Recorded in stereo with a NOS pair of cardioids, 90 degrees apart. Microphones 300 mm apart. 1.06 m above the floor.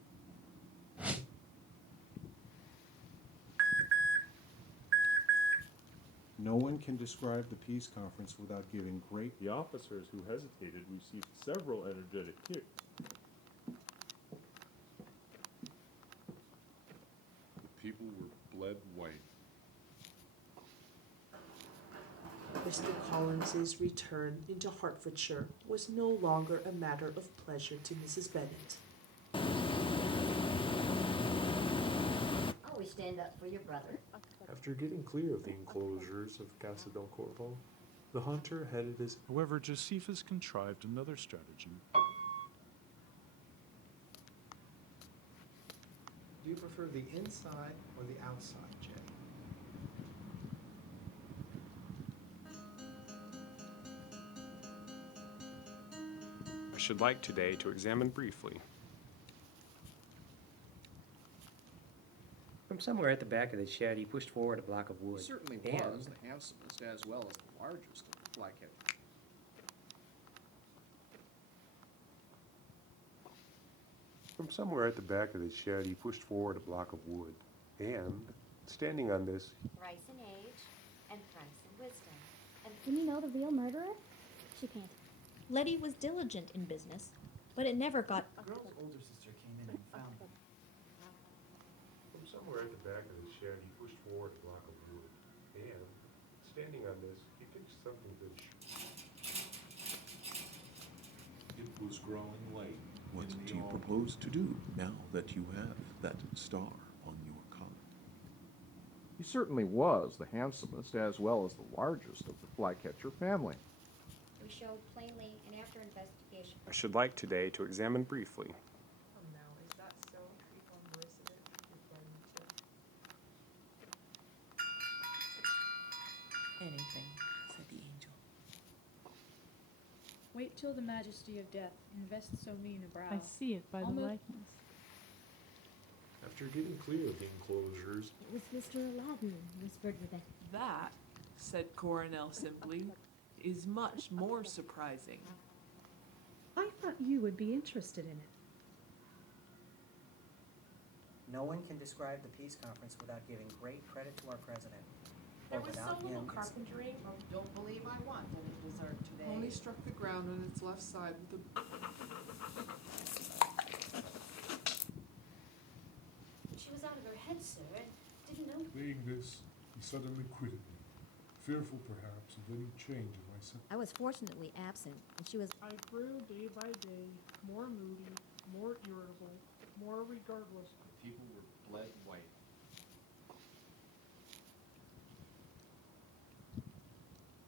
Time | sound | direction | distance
1.0 | a whoosh | 5° right | 3.5 m
3.6 | an alarm | 55° right | 4.5 m
6.4 | a man speaking | 20° left | 1.6 m
9.4 | a man speaking | 15° left | 1.2 m
13.0 | footsteps | 10° right | 4 m
17.6 | a man speaking | 40° right | 1.6 m
21.3 | running footsteps | 55° right | 3.5 m
22.6 | a woman speaking | 50° right | 3.5 m
29.3 | a hiss | 15° left | 1.2 m
32.6 | a woman speaking | 50° right | 5 m
34.5 | a man speaking | 10° right | 2.5 m
39.3 | a man speaking | 70° right | 0.6 m
41.9 | a piano | 20° right | 4 m
46.4 | a man speaking | 70° right | 3 m
52.5 | a guitar | 5° right | 4.5 m
56.7 | a man speaking | 65° left | 0.7 m
62.7 | a man speaking | 35° right | 1.5 m
65.1 | a man speaking | 35° right | 1.8 m
68.9 | a finger snap | 55° left | 0.6 m
74.4 | a man speaking | 10° right | 1.6 m
79.8 | a woman speaking | 5° left | 3.5 m
82.9 | a woman speaking | 15° right | 1.0 m
85.5 | a woman speaking | 25° left | 1.5 m
88.3 | a man speaking | 70° right | 3.5 m
92.1 | a man speaking | 65° right | 4.5 m
98.6 | a rattle | 20° right | 4.5 m
101.6 | a man speaking | 35° right | 6 m
103.1 | a man speaking | 35° right | 1.2 m
109.2 | a man speaking | 5° left | 0.7 m
114.4 | a woman speaking | 25° right | 5.5 m
116.7 | a man speaking | 10° right | 0.8 m
119.1 | a woman speaking | 40° right | 5.5 m
124.6 | a doorbell | 30° right | 1.9 m
126.6 | a woman speaking | 35° right | 1.7 m
130.3 | a woman speaking | 35° left | 2.5 m
133.1 | a woman speaking | 5° left | 0.7 m
136.2 | a man speaking | 50° right | 3 m
138.2 | a woman speaking | 40° left | 1.2 m
140.4 | a woman speaking | 60° right | 1.6 m
146.6 | a woman speaking | 30° right | 0.9 m
151.3 | a man speaking | 10° right | 4 m
155.5 | a woman speaking | 50° right | 5.5 m
157.3 | a woman speaking | 45° right | 5.5 m
159.1 | a woman speaking | 60° right | 3 m
161.6 | breathing | 60° left | 0.9 m
166.5 | a woman speaking | 70° right | 4.5 m
168.7 | a man speaking | 35° left | 3 m
173.7 | a woman speaking | 50° left | 0.9 m
175.6 | a woman speaking | 70° left | 1.4 m
180.8 | a man speaking | 50° right | 6 m